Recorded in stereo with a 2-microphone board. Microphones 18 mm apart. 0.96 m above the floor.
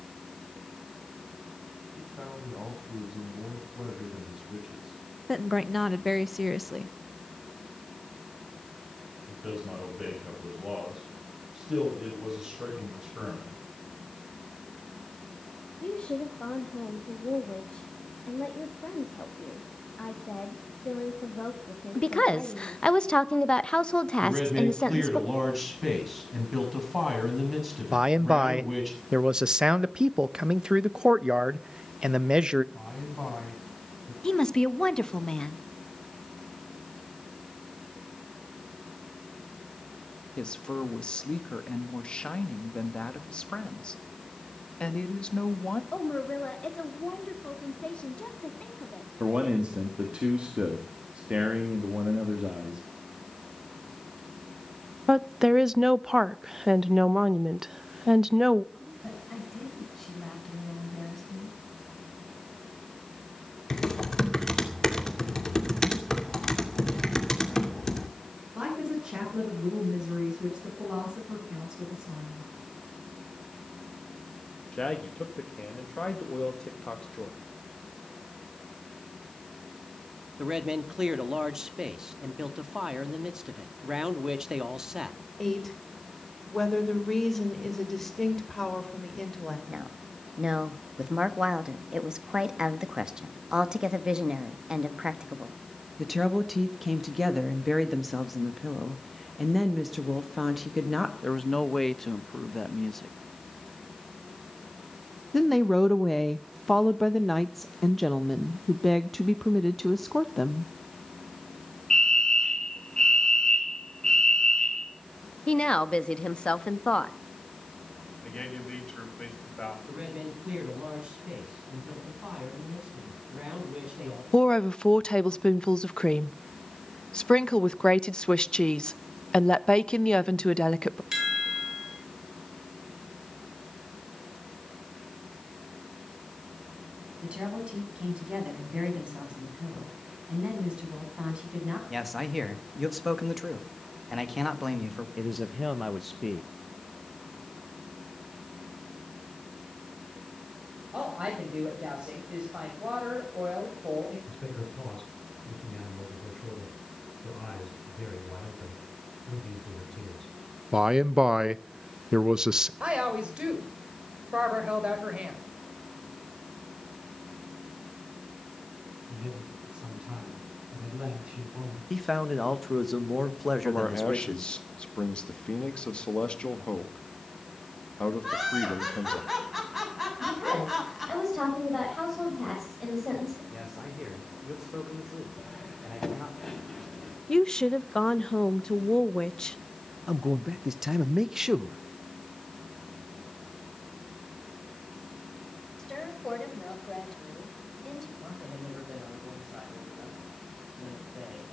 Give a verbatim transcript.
He found all foods of more pleasure than his riches. Fenton Bright nodded very seriously. It does not obey Kepler's laws. Still, it was a striking experiment. You should have gone home to Woolwich and let your friends help you, I said, feeling provoked with his Because I was talking about household tasks in the sentence. Cleared a large space and built a fire in the midst of it. By and by, which, there was a sound of people coming through the courtyard, and the measured. By and by, he must be a wonderful man. His fur was sleeker and more shining than that of his friends. And it is no wonder. Oh, Marilla, it's a wonderful sensation just to think of it. For one instant, the two stood, staring into one another's eyes. But there is no park, and no monument, and no... But I didn't, she laughed in an embarrassment. Life is a chaplet of little miseries which the philosopher counts with a smile. Shaggy took the can and tried to oil Tick-Tock's joint. The red men cleared a large space and built a fire in the midst of it, round which they all sat. Eight. Whether the reason is a distinct power from the intellect. No. No. With Mark Wilder, it was quite out of the question. Altogether visionary and impracticable. The terrible teeth came together and buried themselves in the pillow. And then Mister Wolf found he could not... There was no way to improve that music. Then they rode away, followed by the knights and gentlemen, who begged to be permitted to escort them. He now busied himself in thought. I gave you leave to replace the fountain. The red men cleared a large space and built a fire in the midst of it, round which they all... Pour over four tablespoonfuls of cream. Sprinkle with grated Swiss cheese, and let bake in the oven to a delicate... The terrible teeth came together and buried themselves in the pillow. And then Mister Wolf found he could not... Yes, I hear. You have spoken the truth. And I cannot blame you for... It is of him I would speak. All I can do at Dowsing is find water, oil, coal... The Inspector paused, looking at him over her shoulder, her eyes very wide open, blinking through her tears. By and by, there was a... I always do. Barbara held out her hand. He hesitated some time, and at length she informed him. He found in altruism more pleasure than his riches. Springs the phoenix of celestial hope. Out of the freedom comes up. Because I was talking about household tasks in the sentence. Yes, I hear. You have spoken the truth, and I cannot. You should have gone home to Woolwich. I'm going back this time and make sure. Stir a quart of milk gradually into. Martha had never been on one side or the other.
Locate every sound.
2.0 s a man speaking: 40° right (ahead or behind), 8 m
5.3 s a woman speaking: 10° right (ahead or behind), 0.7 m
9.3 s a man speaking: 30° right (ahead or behind), 6 m
15.8 s a woman speaking: 65° left (ahead or behind), 1.7 m
21.9 s a woman speaking: 55° left (ahead or behind), 0.9 m
24.2 s a man speaking: 5° right (ahead or behind), 7.5 m
27.9 s a man speaking: 45° right (ahead or behind), 0.7 m
32.7 s a man speaking: centre (ahead or behind), 8.5 m
34.2 s a woman speaking: 40° left (ahead or behind), 1.1 m
40.4 s a woman speaking: 55° left (ahead or behind), 1.6 m
45.9 s a woman speaking: 65° left (ahead or behind), 2.5 m
49.2 s a man speaking: 70° right (ahead or behind), 2 m
55.1 s a woman speaking: 30° right (ahead or behind), 0.5 m
58.7 s a woman speaking: 10° left (ahead or behind), 8.5 m
63.7 s typing on a keyboard: 25° left (ahead or behind), 2.5 m
68.5 s a woman speaking: 60° right (ahead or behind), 8.5 m
74.7 s a man speaking: 50° left (ahead or behind), 1.6 m
80.4 s a man speaking: 35° right (ahead or behind), 1.5 m
85.4 s a woman speaking: 15° left (ahead or behind), 4 m
89.7 s a woman speaking: 40° right (ahead or behind), 1.3 m
96.0 s a woman speaking: 5° right (ahead or behind), 1.2 m
101.2 s a man speaking: 15° left (ahead or behind), 0.8 m
105.3 s a woman speaking: 10° left (ahead or behind), 0.6 m
111.9 s a fire alarm: 40° left (ahead or behind), 1.7 m
115.5 s a woman speaking: 60° left (ahead or behind), 1.1 m
118.2 s a man speaking: 35° left (ahead or behind), 5 m
119.9 s a man speaking: 80° right, 9 m
124.3 s a woman speaking: 50° left (ahead or behind), 0.7 m
131.1 s a chime: 35° right (ahead or behind), 9 m
137.2 s a woman speaking: 75° right (ahead or behind), 6.5 m
141.9 s a man speaking: 5° right (ahead or behind), 1.7 m
145.2 s a man speaking: 5° right (ahead or behind), 0.8 m
150.9 s a woman speaking: 60° right (ahead or behind), 5.5 m
154.3 s a man speaking: 25° left (ahead or behind), 9 m
160.7 s a man speaking: 40° right (ahead or behind), 0.5 m
162.8 s a woman speaking: 70° right (ahead or behind), 4.5 m
169.1 s a man speaking: 80° right, 8 m
171.9 s a man speaking: centre (ahead or behind), 1.3 m
173.6 s a man speaking: 60° left (ahead or behind), 1.9 m
178.2 s laughter: 15° right (ahead or behind), 7.5 m
180.2 s a woman speaking: 10° right (ahead or behind), 6.5 m
183.5 s a man speaking: 25° right (ahead or behind), 3.5 m
185.4 s cutlery clinking: 20° left (ahead or behind), 4 m
187.3 s a woman speaking: 35° left (ahead or behind), 0.8 m
190.1 s a man speaking: 25° right (ahead or behind), 0.8 m
195.8 s a woman speaking: 25° left (ahead or behind), 5 m
198.2 s a man speaking: 50° right (ahead or behind), 6 m